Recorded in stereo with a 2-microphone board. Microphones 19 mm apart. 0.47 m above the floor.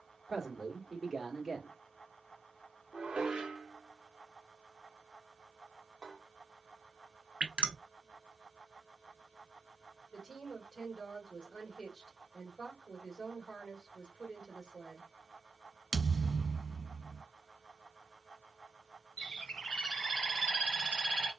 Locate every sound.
0.3 s a man speaking: centre (ahead or behind), 1.5 m
2.9 s dishes clattering: 55° right (ahead or behind), 1.1 m
7.4 s dripping: 60° right (ahead or behind), 0.7 m
10.1 s a woman speaking: 45° left (ahead or behind), 2 m
15.9 s a thud: 25° right (ahead or behind), 0.7 m
19.2 s a bird: 75° left (ahead or behind), 1.7 m